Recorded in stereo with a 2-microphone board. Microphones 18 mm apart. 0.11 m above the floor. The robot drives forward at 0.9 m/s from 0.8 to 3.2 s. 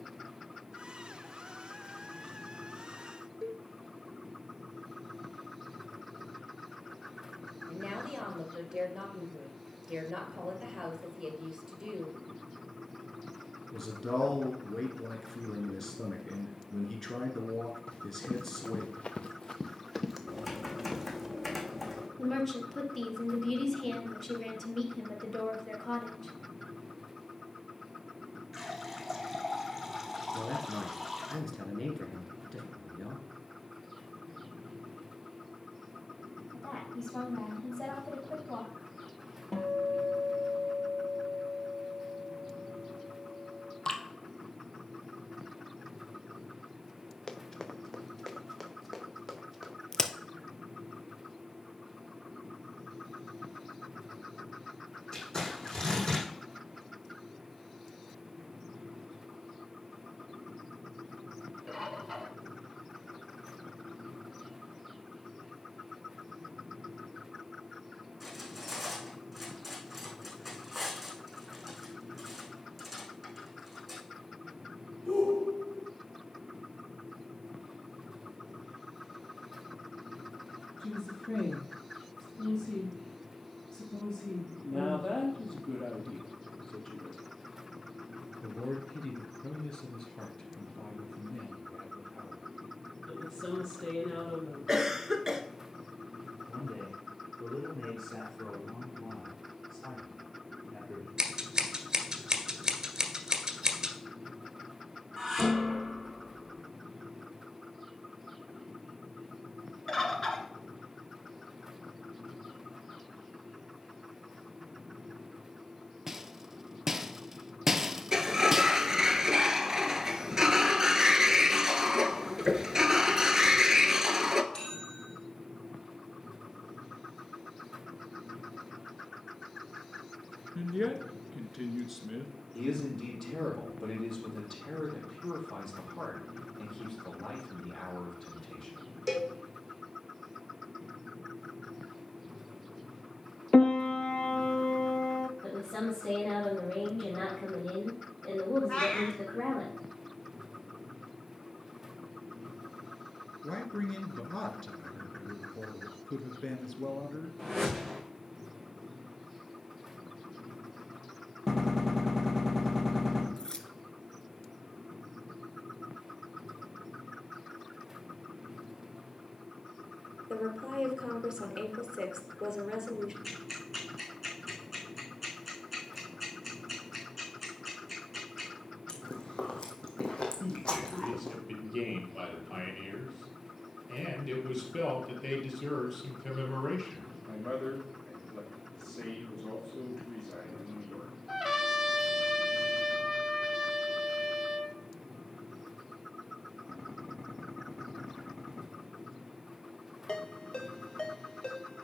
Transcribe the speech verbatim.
And now the onlooker dared not move, dared not call at the house as he had used to do. There was a dull, weight-like feeling in his stomach, and when he tried to walk, his head swayed. The merchant put these in the beauty's hand when she ran to meet him at the door of their cottage. Well, that's nice. I must have a name for him. Different, you know? At that, he swung round and set off at a quick walk. Afraid. Suppose he, suppose he... Now that is a good idea, said Judith. The Lord pitied the crowiness of his heart to comply with the men who had the power. But with someone staying out on the... One day, the little maid sat for a long while, silent, after... And yet, continued Smith, he is indeed terrible, but it is with a terror that purifies the heart and keeps the life in the hour of temptation. But with some staying out on the range and not coming in, and the wolves getting into the corralling. Why bring in God to utter or could have been as well uttered? The reply of Congress on April sixth was a resolution. Victories have been gained by the pioneers, and it was felt that they deserved some commemoration. My mother, like the sage, was also residing in New York.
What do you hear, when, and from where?
3.4 s a cowbell: 35° right (ahead or behind), 0.9 m
7.7 s a woman speaking: 35° right (ahead or behind), 2 m
13.7 s a man speaking: 15° left (ahead or behind), 1.2 m
17.9 s running footsteps: 65° left (ahead or behind), 1.5 m; by 21.3 s 20° right (ahead or behind), 2.0 m
20.3 s typing on a keyboard: centre (ahead or behind), 2 m
22.2 s a woman speaking: 10° left (ahead or behind), 2 m
28.5 s a running tap: 10° right (ahead or behind), 2.0 m
30.3 s a man speaking: 20° left (ahead or behind), 1.4 m
36.5 s a woman speaking: 25° left (ahead or behind), 4 m
39.5 s a guitar: 10° left (ahead or behind), 1.5 m
43.9 s dripping: 40° left (ahead or behind), 1.0 m
47.3 s running footsteps: 40° left (ahead or behind), 0.9 m; by 49.8 s 10° right (ahead or behind), 2 m
49.9 s a crack: 30° left (ahead or behind), 0.8 m
55.1 s crumpling: 35° left (ahead or behind), 5.5 m
61.7 s a bird: 15° right (ahead or behind), 1.6 m
68.2 s cutlery clinking: 10° right (ahead or behind), 4 m
75.0 s a shout: 45° left (ahead or behind), 4 m
80.8 s a woman speaking: 40° left (ahead or behind), 5 m
84.6 s a woman speaking: 30° left (ahead or behind), 3 m
88.4 s a man speaking: 40° left (ahead or behind), 2.0 m
93.1 s a woman speaking: 30° left (ahead or behind), 3.5 m
94.7 s a cough: 20° right (ahead or behind), 1.1 m
96.5 s a man speaking: 5° right (ahead or behind), 2.5 m
101.2 s scissors: 40° right (ahead or behind), 1.7 m
105.2 s dishes clattering: 20° right (ahead or behind), 4.5 m
109.9 s a bird: 20° left (ahead or behind), 1.8 m
116.1 s a rattle: 25° right (ahead or behind), 0.5 m
118.1 s a sliding door: 35° right (ahead or behind), 0.7 m
124.5 s a bell: 35° left (ahead or behind), 4.5 m
130.6 s a man speaking: 20° right (ahead or behind), 1.2 m
132.5 s a man speaking: 20° left (ahead or behind), 3.5 m
139.1 s a cowbell: 5° right (ahead or behind), 2.5 m
143.5 s a piano: 65° left (ahead or behind), 0.7 m
145.4 s a woman speaking: 15° left (ahead or behind), 3.5 m
148.7 s a cat meowing: 55° left (ahead or behind), 1.2 m
153.4 s a man speaking: 20° left (ahead or behind), 1.2 m
157.4 s a whoosh: 15° left (ahead or behind), 3 m
161.5 s a gunshot: 5° left (ahead or behind), 3.5 m
163.4 s keys jangling: 35° left (ahead or behind), 0.9 m
170.3 s a woman speaking: 35° right (ahead or behind), 1.8 m
173.2 s ticking: 5° right (ahead or behind), 4 m
178.9 s chewing: 60° left (ahead or behind), 1.6 m
180.4 s a man speaking: 10° left (ahead or behind), 3 m
187.3 s a man speaking: 30° left (ahead or behind), 4.5 m
191.3 s a trumpet: 15° right (ahead or behind), 1.1 m
196.7 s a gunshot: 25° left (ahead or behind), 4.5 m
200.1 s a ringtone: 60° left (ahead or behind), 1.5 m